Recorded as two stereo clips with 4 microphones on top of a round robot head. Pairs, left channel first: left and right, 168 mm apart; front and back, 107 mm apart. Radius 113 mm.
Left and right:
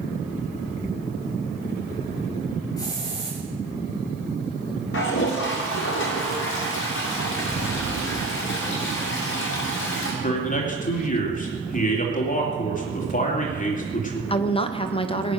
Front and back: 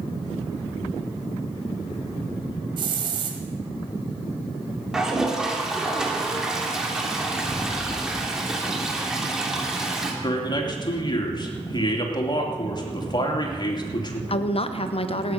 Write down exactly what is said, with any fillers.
During the next two years, he ate up the law course with a fiery haste which... I will not have my daughter in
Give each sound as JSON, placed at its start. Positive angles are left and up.
{"t": 2.8, "sound": "a hiss", "azimuth_deg": 160, "distance_m": 1.6}
{"t": 4.9, "sound": "a toilet flushing", "azimuth_deg": 95, "distance_m": 3.0}
{"t": 10.2, "sound": "a man speaking", "azimuth_deg": 50, "distance_m": 3.0}
{"t": 14.3, "sound": "a woman speaking", "azimuth_deg": 30, "distance_m": 1.2}